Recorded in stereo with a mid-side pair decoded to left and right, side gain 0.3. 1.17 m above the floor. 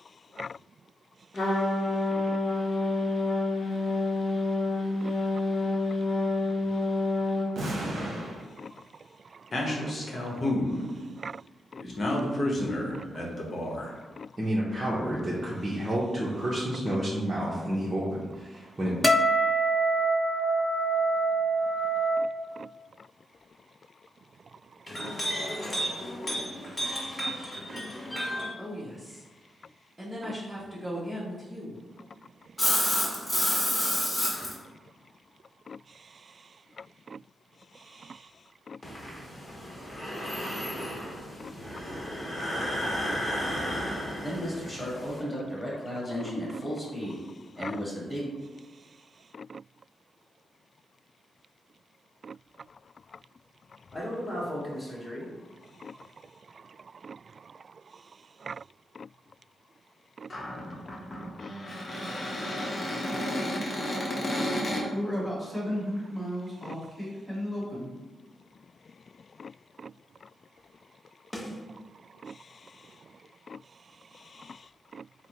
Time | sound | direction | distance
1.3 | a trumpet | 55° left | 0.8 m
7.5 | an explosion | 70° right | 0.7 m
9.5 | a man speaking | 50° left | 0.9 m
14.4 | a man speaking | 30° right | 0.7 m
19.0 | a guitar | 25° left | 1.1 m
24.9 | a clink | 35° left | 1.4 m
28.6 | a woman speaking | 5° right | 0.9 m
32.6 | a splash | 15° left | 1.2 m
38.8 | breathing | 25° left | 1.3 m
44.2 | a man speaking | 15° left | 1.4 m
53.9 | a man speaking | 15° left | 1.2 m
60.3 | a cupboard door | 45° left | 0.8 m
64.9 | a man speaking | 10° left | 1.4 m
71.3 | a snare drum | 20° left | 0.8 m